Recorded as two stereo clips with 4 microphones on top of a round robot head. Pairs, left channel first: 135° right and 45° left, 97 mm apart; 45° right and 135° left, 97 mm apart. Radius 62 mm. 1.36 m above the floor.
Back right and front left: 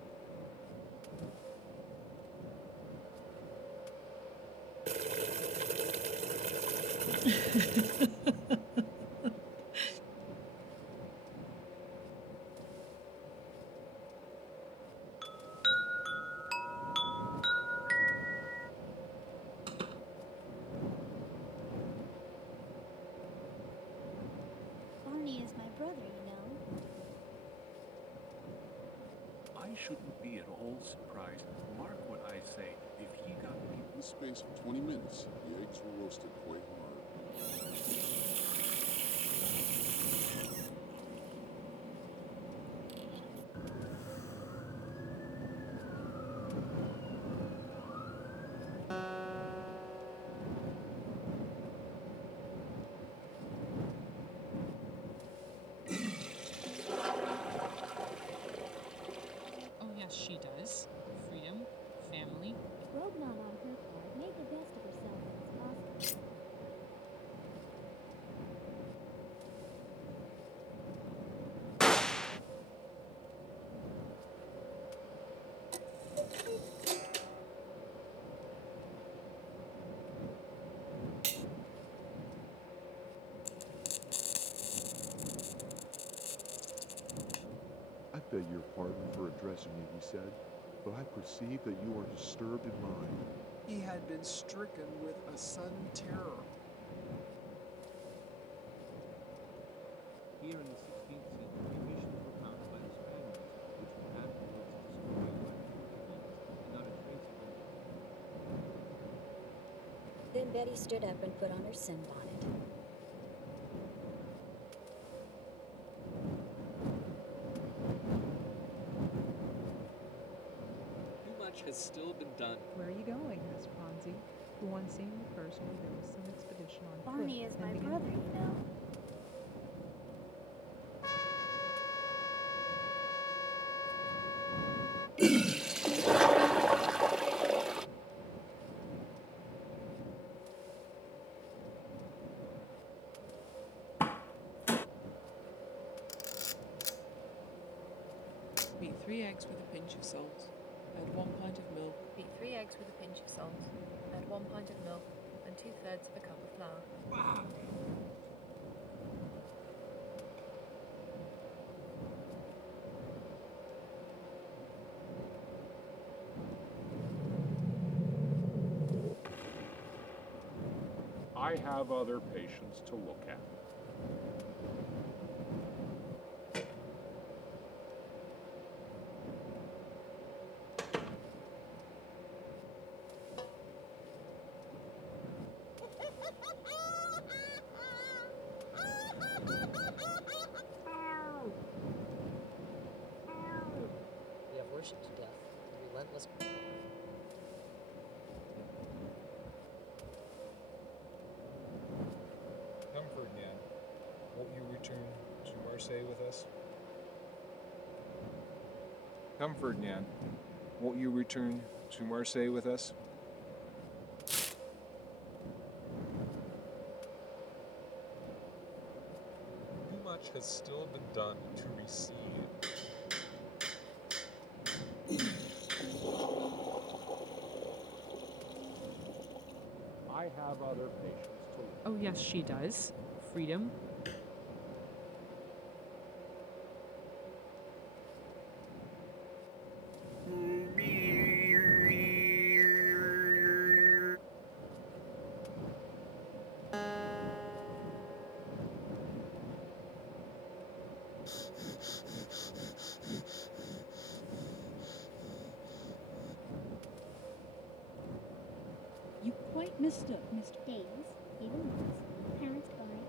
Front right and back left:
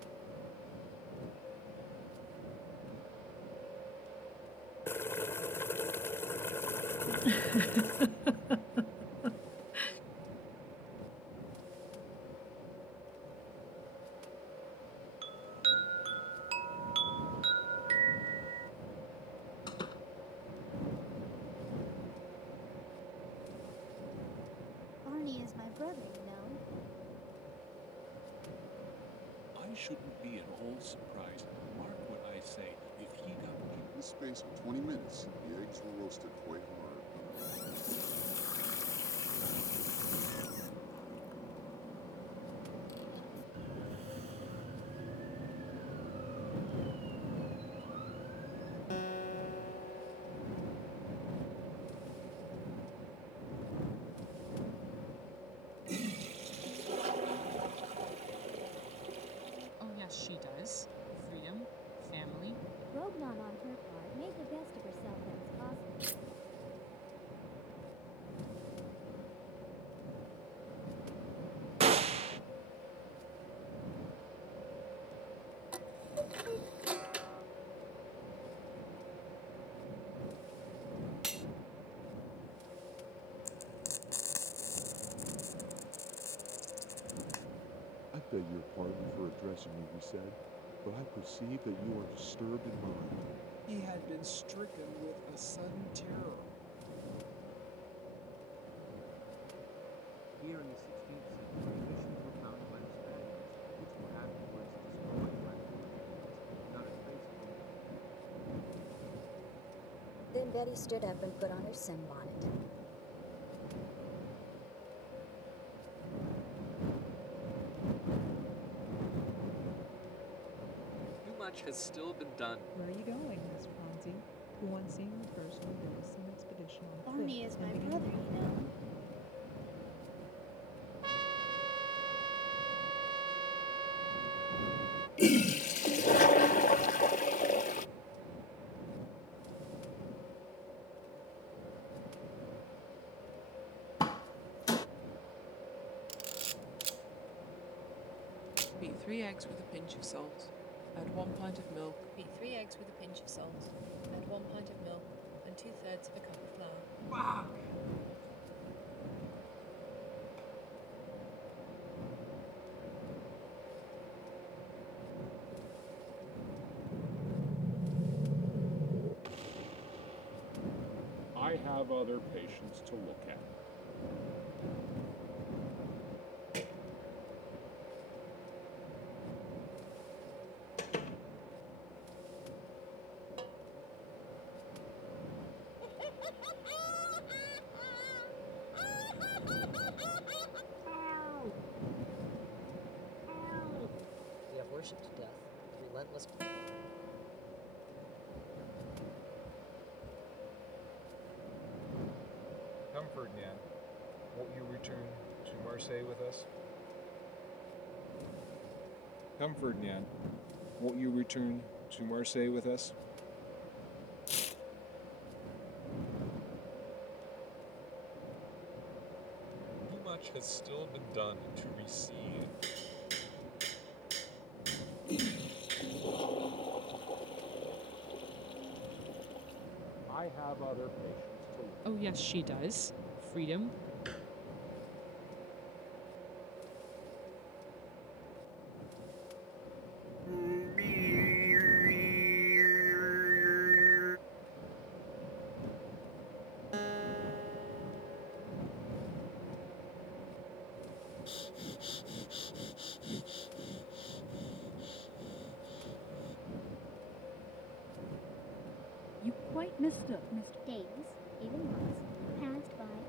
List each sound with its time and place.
4.9 s boiling: 25° left
7.1 s a giggle: 30° left
15.2 s a chime: 135° left
19.7 s a door slam: 5° left
25.1 s a woman speaking: 80° left
29.6 s a man speaking: 115° left
33.9 s a man speaking: 170° right
37.1 s a running tap: 15° left
43.5 s a siren: 160° left
48.9 s a guitar: 40° right
55.9 s a toilet flushing: 125° left
59.8 s a woman speaking: 80° left
62.9 s a woman speaking: 50° left
66.0 s cutlery clinking: 150° right
71.8 s a gunshot: 140° left
75.7 s a chime: 60° left
81.2 s cutlery clinking: 55° left
83.5 s frying: 105° right
88.1 s a man speaking: 125° left
93.7 s a woman speaking: 130° left
100.4 s a man speaking: 75° left
110.3 s a woman speaking: 15° left
121.2 s a man speaking: 125° right
122.8 s a woman speaking: 40° right
127.1 s a woman speaking: 115° left
131.0 s a trumpet: 170° left
135.2 s a toilet flushing: 40° right
144.0 s a door slam: 80° right
146.1 s a camera shutter: 165° left
148.8 s a woman speaking: 135° right
152.2 s a woman speaking: 120° left
157.1 s a shout: 50° left
166.9 s breathing: 140° left
169.2 s an explosion: 155° left
171.3 s a man speaking: 145° left
176.5 s a thud: 140° left
180.8 s a door slam: 45° right
183.4 s a snare drum: 175° left
185.8 s laughter: 85° right
190.7 s a cat meowing: 170° left
194.5 s a man speaking: 90° left
196.4 s a guitar: 65° left
198.3 s footsteps: 140° left; by 200.3 s 165° right
202.9 s a man speaking: 145° right
209.4 s a man speaking: 50° right
214.3 s tearing paper: 50° right
219.9 s a man speaking: 175° left
222.6 s hammering: 125° left
225.1 s a toilet flushing: 85° right
230.1 s a man speaking: 5° left
231.8 s a woman speaking: 115° left
234.1 s a thud: 140° right
240.3 s singing: 85° left
246.7 s a guitar: 130° left
251.3 s breathing: 80° right
259.2 s a woman speaking: 115° right
260.7 s a woman speaking: 130° right